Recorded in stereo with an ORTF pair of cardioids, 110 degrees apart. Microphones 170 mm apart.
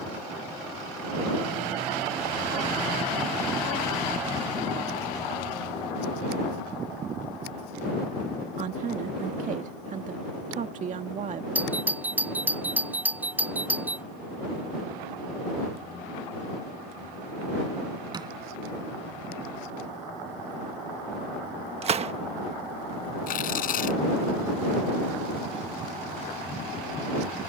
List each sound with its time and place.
8.6 s a woman speaking: 45° right
11.6 s a doorbell: 10° right
18.1 s a thud: 25° right
21.8 s a gunshot: 35° right
23.3 s tearing paper: 55° left